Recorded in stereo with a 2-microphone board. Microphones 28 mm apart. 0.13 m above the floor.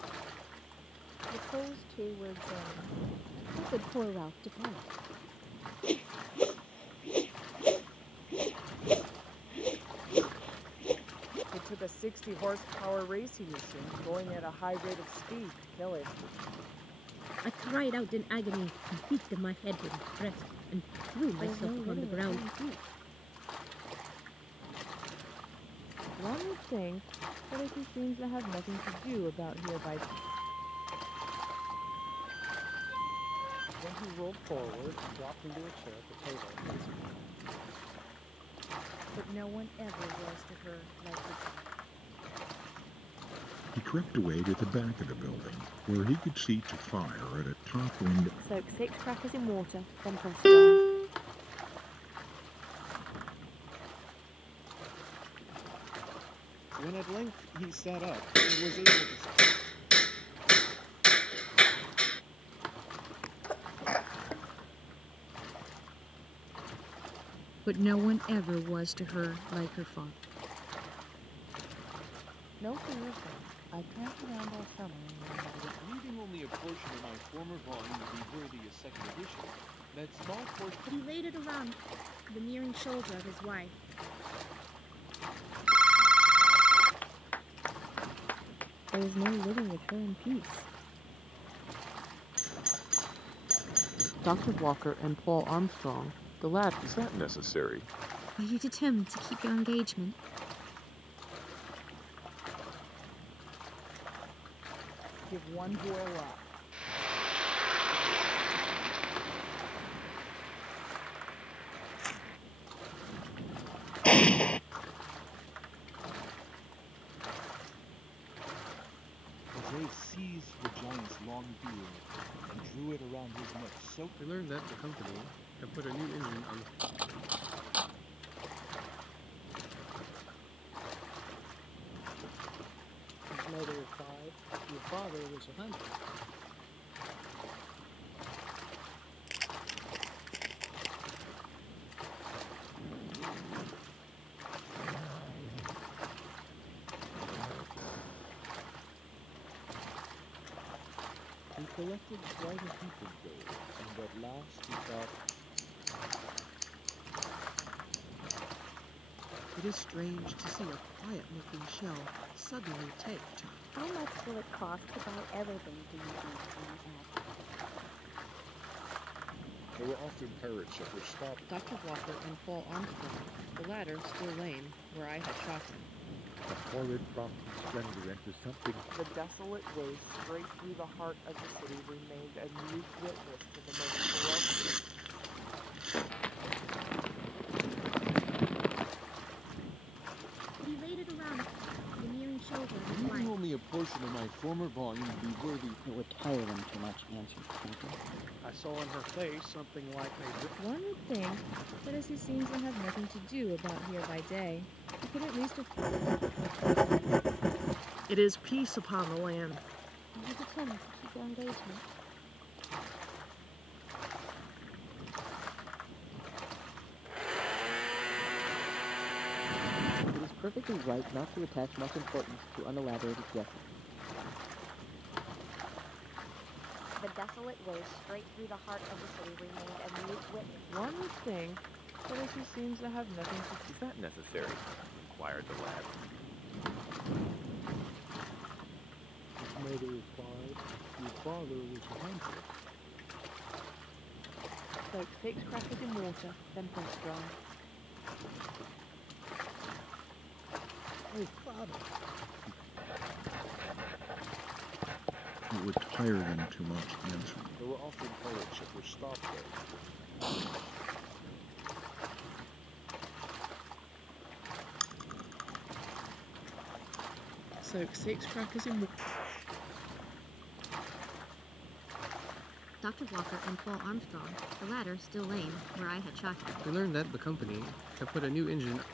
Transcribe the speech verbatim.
Opposed to was, um, who said poor Ralph? Depends. It took a sixty horsepower racing machine going at a high rate of speed to kill him. I cried out in agony and beat my head with his breast and threw myself no upon the ground. One would think that if he seems to have nothing to do about here by... Then he rolled forward and dropped into a chair at the table facing her. But no one ever was to her like the... He crept away to the back of the building, where he could see to fire at a top window. Soak six crackers in water, then toss them. When at length he sat up, he was able to speak. But no one ever was to her like her father. No fear of that. I camped around all summer and learned how to get... Leaving only a portion of my former volume to be worthy of second edition, that small portion... But he laid it around the nearing shoulder of his wife. There was no living with her in peace. Doctor Walker and Paul Armstrong, the lad... Is that necessary? Are you determined to keep your engagement? Give one boil up. Jose seized the giant's long beard and drew it around his neck so... We learned that the company had put a new engine on the... His mother of five, your father was a hunter. He collected quite a heap of gold, and at last he thought, it is strange to see a quiet-looking shell suddenly take to... How much will it cost to buy everything, do you think, he asked? There were often pirates that were stopped. Doctor Walker and Paul Armstrong, the latter still lame where I had shot him. A horrid prompting splendor into something... The desolate waste straight through the heart of the city remained a mute witness to the most ferocious... But he laid it around the nearing shoulder of his wife. Leaving only a portion of my former volume to be worthy... It would tire them too much, answered the captain. I saw on her face something like a... One would think that as he seems to have nothing to do about here by day, he could at least afford... It is peace upon the land. Are you determined to keep your engagement? It is perfectly right not to attach much importance to unelaborated guesses. The desolate waste straight through the heart of the city remained a mute witness. One would think that as he seems to have nothing to... Is that necessary? Inquired the lad. His mother of five, your father was a hunter. Soak six crackers in water, then press dry. Oh, father. It would tire them too much, answered. There were often pirates that were stopped there. Soak six crackers in water. Doctor Walker and Paul Armstrong, the latter still lame where I had shot him. We learned that the company had put a new engine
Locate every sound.
1.3 s a woman speaking: 45° left (ahead or behind)
3.6 s a woman speaking: 30° right (ahead or behind)
5.8 s a whoosh: 50° left (ahead or behind)
11.5 s a woman speaking: 45° left (ahead or behind)
17.4 s a woman speaking: 30° left (ahead or behind)
21.4 s a woman speaking: 70° left (ahead or behind)
26.2 s a woman speaking: 80° left
30.1 s a flute: 35° right (ahead or behind)
33.8 s a man speaking: 25° right (ahead or behind)
39.2 s a woman speaking: 15° right (ahead or behind)
43.8 s a man speaking: 20° left (ahead or behind)
48.4 s a woman speaking: 60° right (ahead or behind)
50.5 s a piano: 5° right (ahead or behind)
56.8 s a man speaking: 20° right (ahead or behind)
58.4 s hammering: 40° left (ahead or behind)
63.2 s a sneeze: 55° left (ahead or behind)
67.7 s a woman speaking: 10° right (ahead or behind)
72.6 s a woman speaking: 75° right (ahead or behind)
75.8 s a man speaking: 25° right (ahead or behind)
80.9 s a woman speaking: 10° left (ahead or behind)
85.7 s a phone ringing: 40° right (ahead or behind)
87.0 s a clap: 85° left
88.9 s a woman speaking: 55° right (ahead or behind)
92.4 s a doorbell: 30° right (ahead or behind)
94.2 s a woman speaking: 45° left (ahead or behind)
96.8 s a man speaking: 45° left (ahead or behind)
98.4 s a woman speaking: 5° left (ahead or behind)
105.3 s a woman speaking: 55° left (ahead or behind)
106.7 s frying: 35° right (ahead or behind)
112.0 s tearing paper: 15° left (ahead or behind)
114.0 s an explosion: 45° left (ahead or behind)
119.5 s a man speaking: 40° left (ahead or behind)
124.2 s a man speaking: 25° left (ahead or behind)
126.8 s cutlery clinking: 60° right (ahead or behind)
133.3 s a man speaking: 15° left (ahead or behind)
139.3 s keys jangling: 5° left (ahead or behind)
142.8 s a zipper: 30° left (ahead or behind)
147.8 s an explosion: 60° left (ahead or behind)
151.6 s a man speaking: 5° left (ahead or behind)
155.3 s scissors: 10° left (ahead or behind)
159.6 s a woman speaking: 30° right (ahead or behind)
163.8 s a woman speaking: 80° left
169.8 s a man speaking: 20° right (ahead or behind)
171.5 s a woman speaking: 25° right (ahead or behind)
176.4 s a man speaking: 80° right
178.9 s a woman speaking: 60° right (ahead or behind)
183.4 s tearing paper: 30° right (ahead or behind)
185.9 s crumpling: 40° left (ahead or behind)
190.6 s a woman speaking: 40° left (ahead or behind)
192.9 s a man speaking: 25° left (ahead or behind)
195.8 s a man speaking: 70° left (ahead or behind)
198.4 s a man speaking: 35° right (ahead or behind)
200.6 s a woman speaking: 30° left (ahead or behind)
205.8 s writing: 20° left (ahead or behind)
208.1 s a woman speaking: 20° right (ahead or behind)
210.2 s a woman speaking: 70° left (ahead or behind)
217.1 s a blender: 30° right (ahead or behind)
220.1 s a man speaking: 60° right (ahead or behind)
227.0 s a woman speaking: 15° left (ahead or behind)
230.7 s a woman speaking: 45° right (ahead or behind)
233.7 s a man speaking: 65° right (ahead or behind)
239.4 s a man speaking: 65° right (ahead or behind)
244.8 s a woman speaking: 60° left (ahead or behind)
251.1 s a man speaking: 35° right (ahead or behind)
252.8 s writing: 85° right
255.5 s a man speaking: 10° right (ahead or behind)
257.6 s a man speaking: 10° right (ahead or behind)
260.2 s an explosion: 10° left (ahead or behind)
264.8 s chewing: 30° left (ahead or behind)
267.6 s a woman speaking: 10° right (ahead or behind)
269.0 s a gunshot: 25° left (ahead or behind)
272.8 s a woman speaking: 15° left (ahead or behind)
276.6 s a man speaking: centre (ahead or behind)